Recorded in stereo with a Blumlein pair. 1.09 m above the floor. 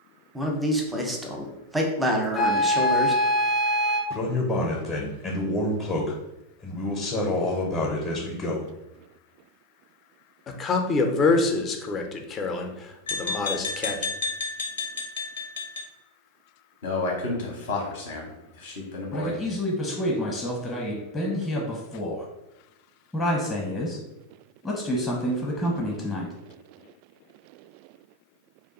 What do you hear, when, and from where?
0.3 s a man speaking: 5° right, 0.6 m
2.3 s a flute: 15° left, 0.6 m
4.1 s a man speaking: 15° left, 0.6 m
10.5 s a man speaking: 25° left, 0.5 m
13.1 s tapping: 70° left, 0.6 m
16.8 s a man speaking: 60° left, 0.7 m
19.1 s a man speaking: 10° left, 0.8 m
23.1 s a man speaking: 10° left, 0.8 m